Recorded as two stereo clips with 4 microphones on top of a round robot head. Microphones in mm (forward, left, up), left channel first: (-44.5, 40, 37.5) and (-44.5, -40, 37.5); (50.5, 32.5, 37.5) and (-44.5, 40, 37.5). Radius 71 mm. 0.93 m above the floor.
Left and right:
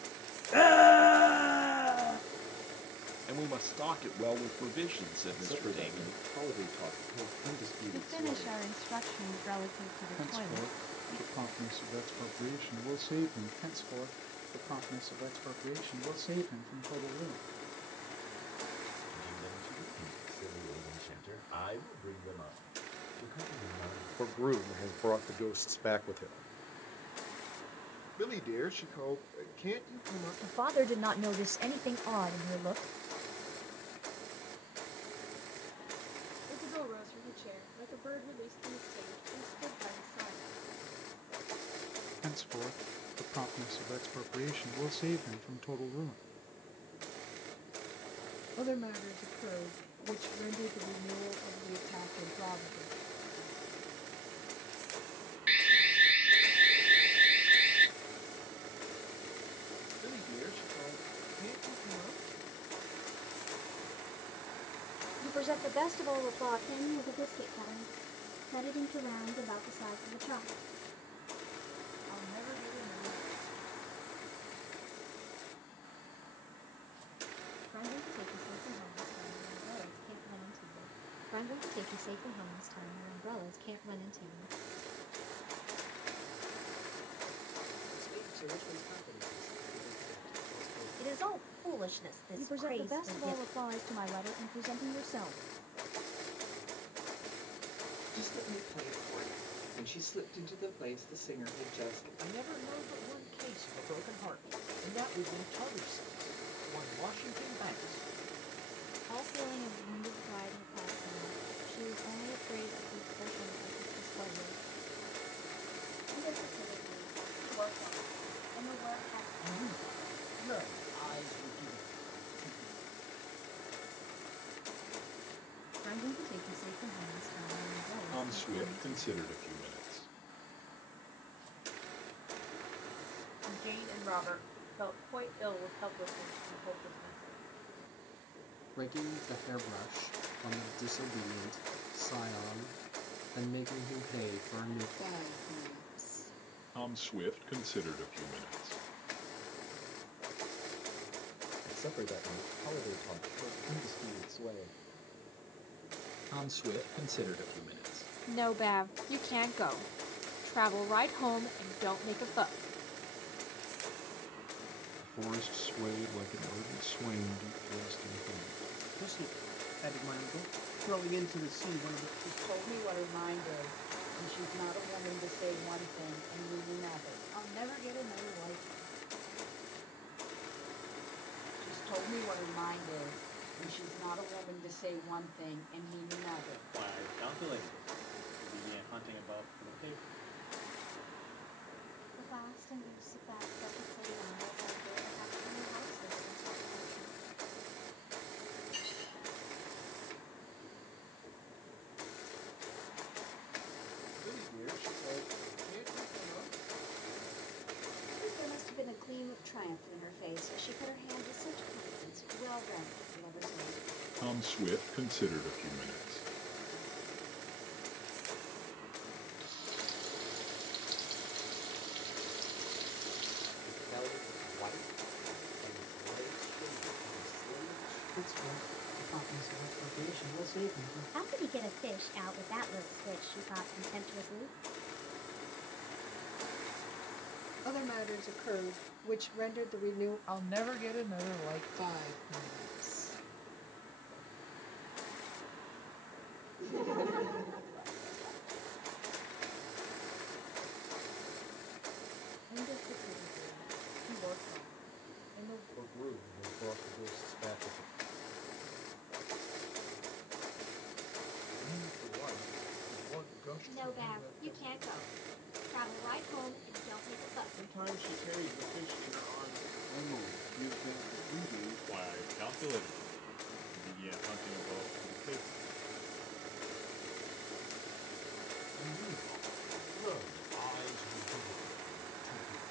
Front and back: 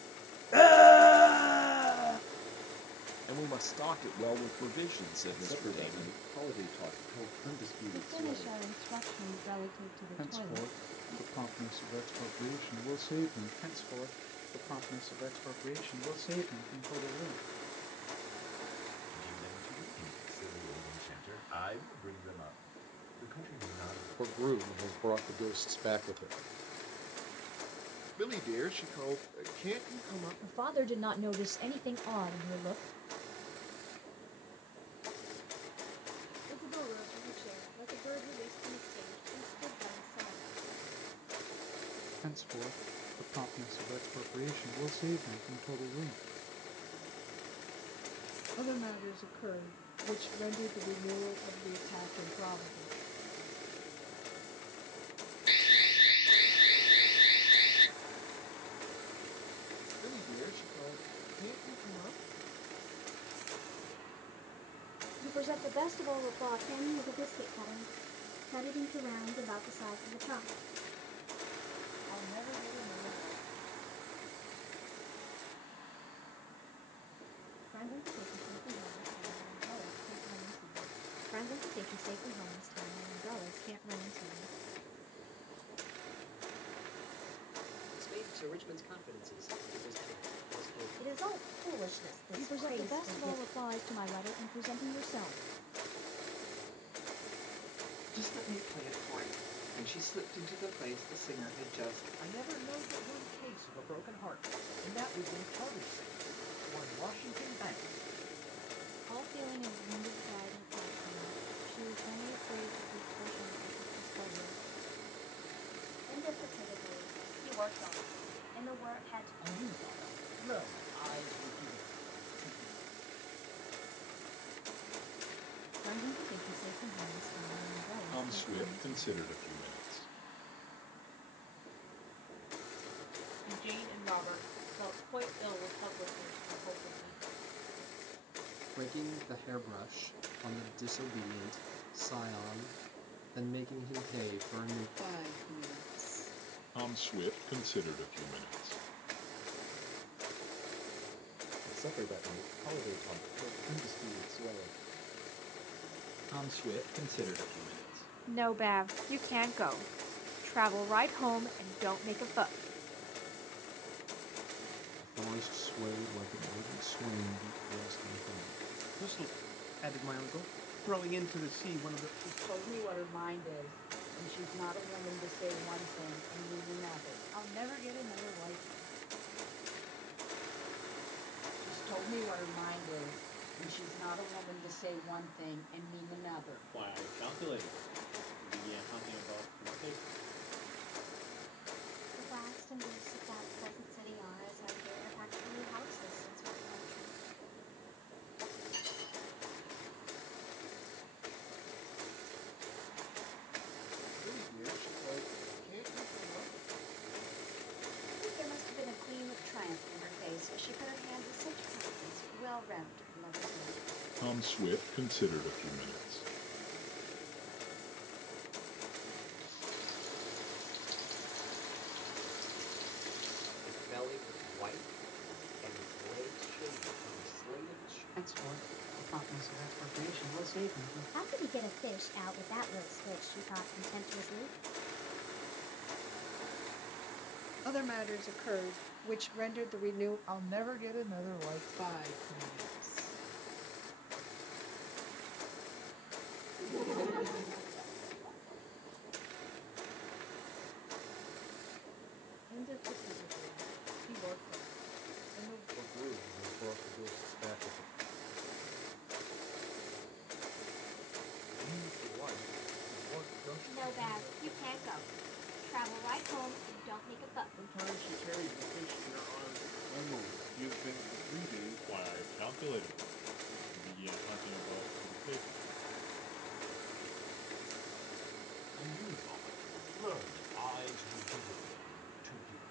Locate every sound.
0.5 s a shout: 35° left, 0.8 m
3.3 s a man speaking: 25° right, 0.6 m
5.3 s a man speaking: 60° right, 1.2 m
7.9 s a woman speaking: straight behind, 0.8 m
10.2 s a man speaking: 60° right, 0.6 m
13.6 s a man speaking: 85° right, 1.5 m
19.1 s a man speaking: 65° left, 2.5 m
24.2 s a man speaking: 150° left, 0.6 m
28.2 s a man speaking: 110° left, 0.9 m
30.4 s a woman speaking: 140° right, 0.6 m
36.5 s a woman speaking: 40° right, 1.1 m
42.2 s a man speaking: 175° left, 0.5 m
48.6 s a woman speaking: 30° left, 1.1 m
55.5 s an alarm: 20° right, 0.7 m
60.0 s a man speaking: 25° left, 1.1 m
65.2 s a woman speaking: 165° right, 0.7 m
66.7 s a woman speaking: 120° left, 1.8 m
72.1 s a woman speaking: 50° right, 2 m
77.7 s a woman speaking: 70° right, 1.5 m
81.3 s a woman speaking: 90° right, 1.0 m
88.0 s a man speaking: 90° left, 2.5 m
91.0 s a woman speaking: 140° right, 0.8 m
92.4 s a woman speaking: 45° right, 0.5 m
98.1 s a woman speaking: 70° left, 2 m
102.2 s a man speaking: 75° right, 1.2 m
109.1 s a woman speaking: 140° left, 0.6 m
116.1 s a woman speaking: 70° left, 3 m
119.4 s a man speaking: 125° left, 1.0 m
125.8 s a woman speaking: 30° left, 1.5 m
128.1 s a man speaking: 35° left, 1.6 m
133.5 s a woman speaking: 35° right, 2.5 m
138.8 s a man speaking: 120° left, 1.5 m
145.0 s a woman speaking: 115° left, 2 m
146.8 s a man speaking: 5° left, 0.7 m
151.7 s a man speaking: 125° left, 0.7 m
156.3 s a man speaking: 110° right, 1.4 m
158.3 s a woman speaking: 115° left, 0.6 m
165.0 s a man speaking: 160° left, 1.1 m
169.0 s a man speaking: 65° left, 0.9 m
172.2 s a woman speaking: 80° right, 1.8 m
177.3 s a woman speaking: 110° left, 0.8 m
181.6 s a woman speaking: 50° left, 2.5 m
186.7 s a man speaking: 45° right, 1.6 m
192.2 s a woman speaking: 60° left, 2.5 m
198.7 s dishes clattering: 45° left, 1.8 m
204.2 s a man speaking: 55° left, 2.5 m
208.1 s a woman speaking: 105° left, 2.5 m
214.2 s a man speaking: 5° right, 0.7 m
219.4 s frying: 70° right, 0.9 m
223.6 s a man speaking: 95° left, 2.5 m
228.2 s a man speaking: 70° left, 3 m
231.1 s a woman speaking: 30° right, 0.9 m
237.7 s a woman speaking: 85° left, 1.2 m
240.3 s a woman speaking: 150° left, 0.9 m
241.8 s a woman speaking: 80° right, 1.3 m
246.6 s laughter: 100° right, 0.9 m
252.5 s a woman speaking: 90° right, 1.4 m
255.8 s a man speaking: 105° left, 1.1 m
261.6 s a man speaking: 125° left, 1.0 m
263.7 s a woman speaking: 65° left, 3 m
267.6 s a man speaking: 85° right, 1.5 m
269.9 s a man speaking: 100° left, 2 m
271.9 s a man speaking: 5° right, 0.8 m
278.8 s a man speaking: 100° left, 2.5 m